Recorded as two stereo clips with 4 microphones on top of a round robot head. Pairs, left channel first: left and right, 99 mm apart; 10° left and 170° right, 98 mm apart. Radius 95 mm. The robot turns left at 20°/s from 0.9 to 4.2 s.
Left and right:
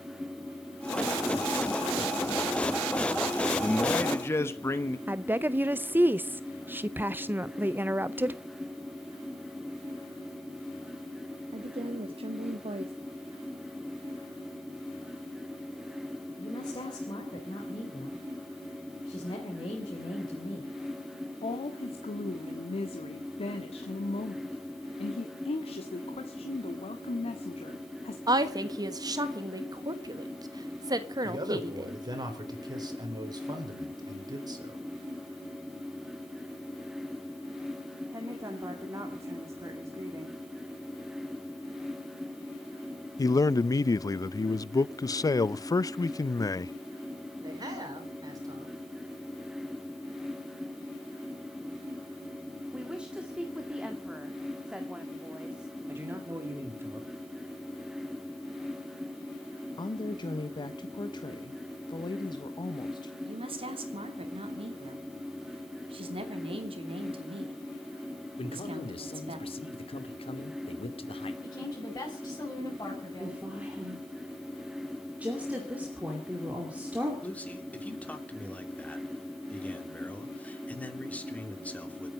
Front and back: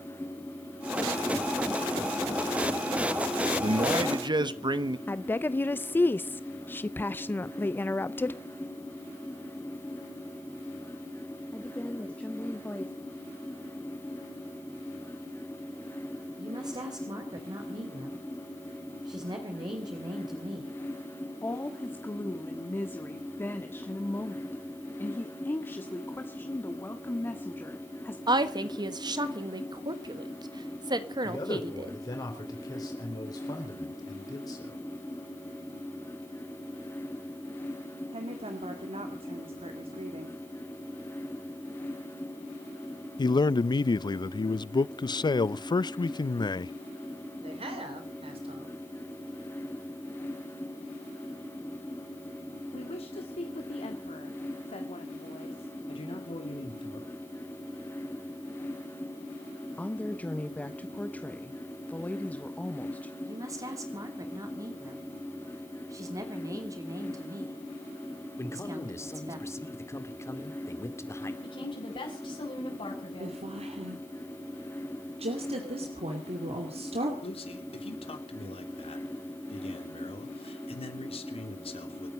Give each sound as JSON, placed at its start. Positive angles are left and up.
{"t": 3.6, "sound": "a man speaking", "azimuth_deg": 165, "distance_m": 1.1}
{"t": 5.1, "sound": "a woman speaking", "azimuth_deg": -40, "distance_m": 0.6}
{"t": 11.5, "sound": "a woman speaking", "azimuth_deg": -70, "distance_m": 1.3}
{"t": 16.4, "sound": "a woman speaking", "azimuth_deg": 145, "distance_m": 3.5}
{"t": 21.4, "sound": "a woman speaking", "azimuth_deg": 75, "distance_m": 1.5}
{"t": 28.3, "sound": "a woman speaking", "azimuth_deg": -135, "distance_m": 1.6}
{"t": 31.2, "sound": "a man speaking", "azimuth_deg": -45, "distance_m": 4.0}
{"t": 38.1, "sound": "a woman speaking", "azimuth_deg": -150, "distance_m": 2.5}
{"t": 43.2, "sound": "a man speaking", "azimuth_deg": 45, "distance_m": 0.6}
{"t": 47.4, "sound": "a man speaking", "azimuth_deg": -145, "distance_m": 4.0}
{"t": 52.7, "sound": "a woman speaking", "azimuth_deg": -10, "distance_m": 1.7}
{"t": 55.9, "sound": "a man speaking", "azimuth_deg": -25, "distance_m": 2.0}
{"t": 59.8, "sound": "a woman speaking", "azimuth_deg": 80, "distance_m": 1.2}
{"t": 63.2, "sound": "a woman speaking", "azimuth_deg": -115, "distance_m": 3.0}
{"t": 68.4, "sound": "a man speaking", "azimuth_deg": 70, "distance_m": 2.5}
{"t": 71.4, "sound": "a woman speaking", "azimuth_deg": 30, "distance_m": 6.5}
{"t": 73.2, "sound": "a woman speaking", "azimuth_deg": -165, "distance_m": 2.5}
{"t": 77.2, "sound": "a man speaking", "azimuth_deg": 15, "distance_m": 3.0}